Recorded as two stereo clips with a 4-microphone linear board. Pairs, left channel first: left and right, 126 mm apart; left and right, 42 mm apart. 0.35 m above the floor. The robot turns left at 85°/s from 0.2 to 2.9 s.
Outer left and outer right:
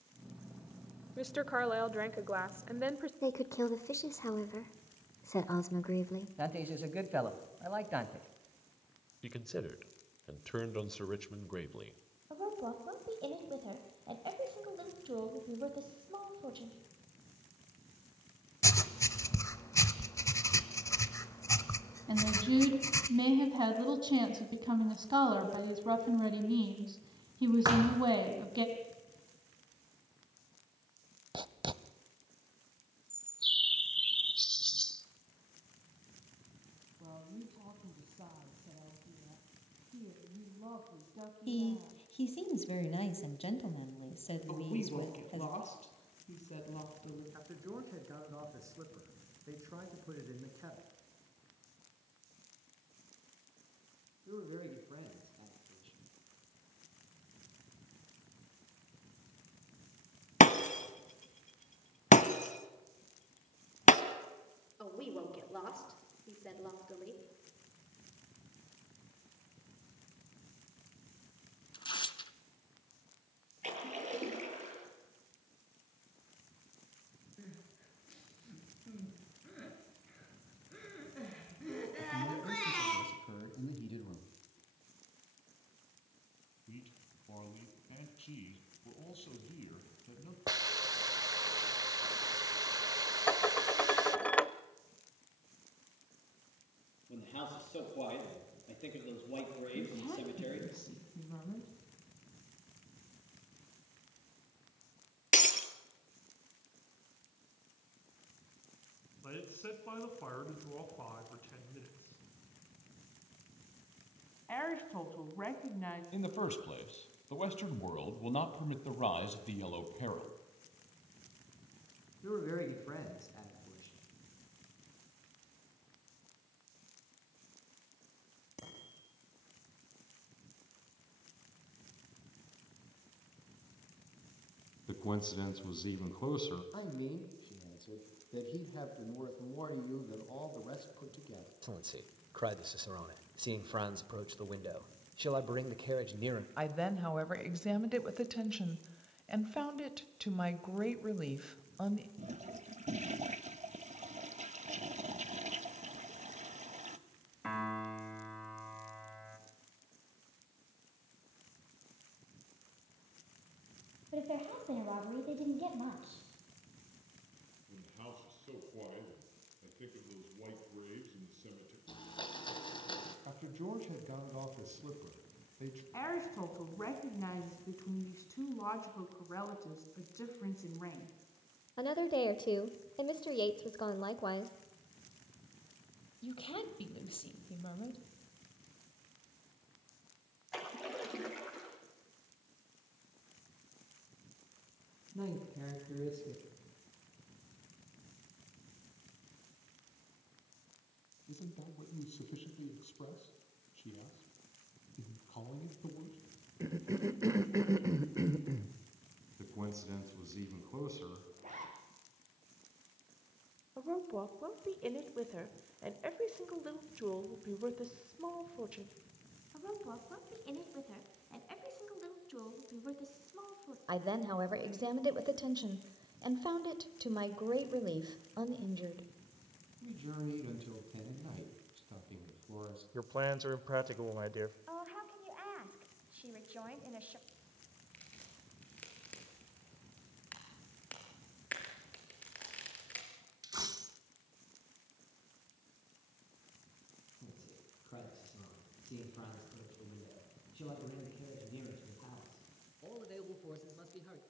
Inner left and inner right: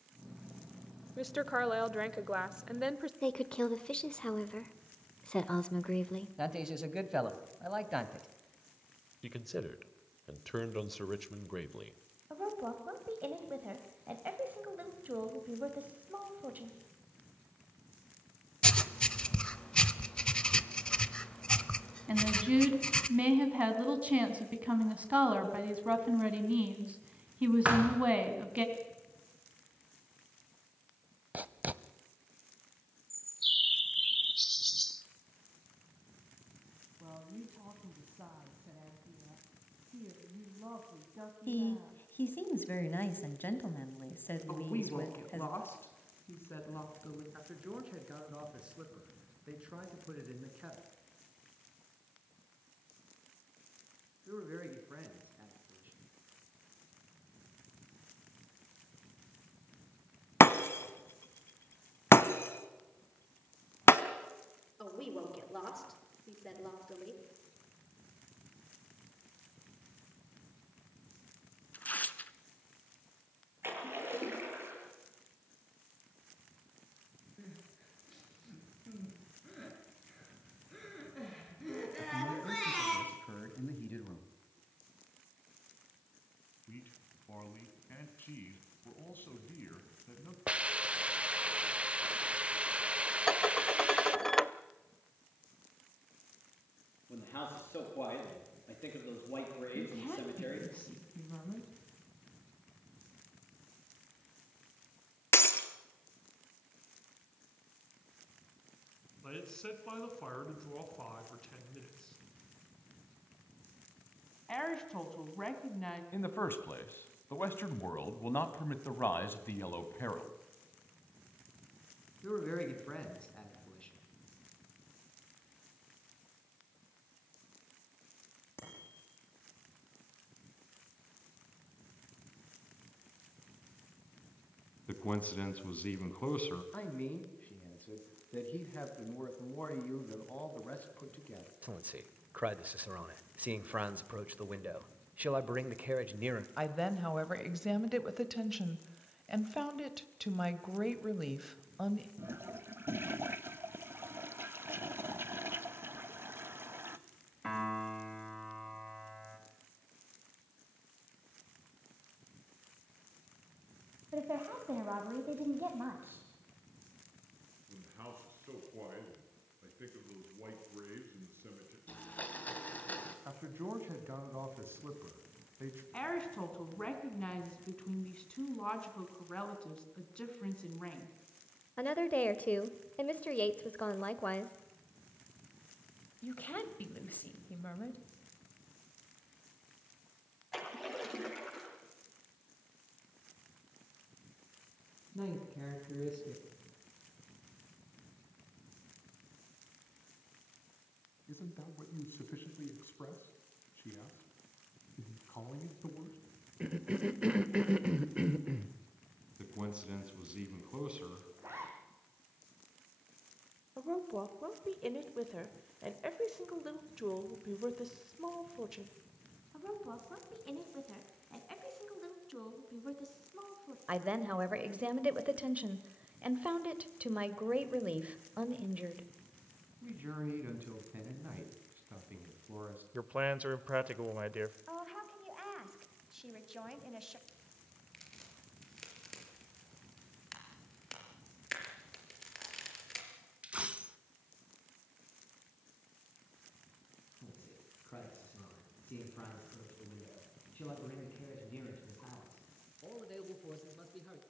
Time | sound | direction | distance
1.2 | a woman speaking | 5° left (ahead or behind) | 0.8 m
3.2 | a woman speaking | 25° left (ahead or behind) | 1.0 m
6.4 | a man speaking | 15° right (ahead or behind) | 1.7 m
9.2 | a man speaking | 5° left (ahead or behind) | 1.2 m
12.3 | a woman speaking | 40° right (ahead or behind) | 1.9 m
18.6 | writing | 25° left (ahead or behind) | 0.9 m
22.1 | a woman speaking | 35° right (ahead or behind) | 3.5 m
27.6 | a thud | 30° right (ahead or behind) | 4.5 m
31.3 | writing | 40° right (ahead or behind) | 0.7 m
33.1 | a bird | 5° left (ahead or behind) | 0.6 m
37.0 | a woman speaking | 45° right (ahead or behind) | 2.5 m
41.5 | a woman speaking | 55° left (ahead or behind) | 2.5 m
44.5 | a woman speaking | 65° left (ahead or behind) | 4.5 m
47.3 | a man speaking | 25° right (ahead or behind) | 3.5 m
54.3 | a man speaking | 50° right (ahead or behind) | 4 m
60.4 | breaking glass | 80° left | 1.1 m
64.8 | a woman speaking | 5° left (ahead or behind) | 7 m
71.7 | tearing paper | 40° left (ahead or behind) | 0.9 m
73.6 | a splash | 70° right (ahead or behind) | 7.5 m
77.4 | crying | 5° left (ahead or behind) | 6.5 m
82.0 | a man speaking | 50° left (ahead or behind) | 2.5 m
86.7 | a man speaking | 55° left (ahead or behind) | 3.5 m
90.5 | a hiss | 30° right (ahead or behind) | 0.6 m
93.3 | dishes clattering | 10° left (ahead or behind) | 0.8 m
97.1 | a man speaking | 75° left (ahead or behind) | 7.5 m
99.7 | a woman speaking | 25° left (ahead or behind) | 3 m
105.3 | breaking glass | 80° left | 1.4 m
109.2 | a man speaking | 15° left (ahead or behind) | 4 m
114.5 | a woman speaking | 15° left (ahead or behind) | 3.5 m
116.1 | a man speaking | 65° left (ahead or behind) | 2 m
122.2 | a man speaking | 25° left (ahead or behind) | 4.5 m
128.6 | a bicycle bell | 65° left (ahead or behind) | 10 m
134.9 | a man speaking | 35° left (ahead or behind) | 2.5 m
136.7 | a man speaking | 40° left (ahead or behind) | 3.5 m
141.6 | a man speaking | 40° right (ahead or behind) | 1.2 m
146.6 | a woman speaking | 5° right (ahead or behind) | 1.7 m
152.2 | a toilet flushing | 70° right (ahead or behind) | 0.8 m
157.4 | a piano | 5° left (ahead or behind) | 7.5 m
164.1 | a woman speaking | 60° right (ahead or behind) | 2.5 m
167.7 | a man speaking | 70° right (ahead or behind) | 4.5 m
171.9 | a blender | 40° left (ahead or behind) | 3 m
173.2 | a man speaking | 65° right (ahead or behind) | 3 m
175.9 | a woman speaking | 25° left (ahead or behind) | 4 m
181.8 | a woman speaking | 40° left (ahead or behind) | 1.3 m
186.2 | a woman speaking | 45° left (ahead or behind) | 2 m
190.5 | a splash | centre (ahead or behind) | 5.5 m
195.1 | a man speaking | 15° right (ahead or behind) | 4 m
201.3 | a man speaking | 60° left (ahead or behind) | 2.5 m
206.6 | a cough | 25° right (ahead or behind) | 1.3 m
209.4 | a man speaking | 25° right (ahead or behind) | 3.5 m
211.4 | a zipper | 90° right | 4.5 m
213.8 | a woman speaking | 10° right (ahead or behind) | 1.4 m
219.5 | a woman speaking | centre (ahead or behind) | 4 m
223.9 | a woman speaking | 35° right (ahead or behind) | 1.9 m
229.8 | a man speaking | 50° right (ahead or behind) | 3.5 m
232.9 | a man speaking | 35° right (ahead or behind) | 0.9 m
234.7 | a woman speaking | 10° right (ahead or behind) | 2.5 m
237.3 | a crack | 10° left (ahead or behind) | 4.5 m
243.4 | a dropped coin | 30° right (ahead or behind) | 0.8 m
247.2 | a man speaking | 40° left (ahead or behind) | 4.5 m
252.8 | a man speaking | centre (ahead or behind) | 4 m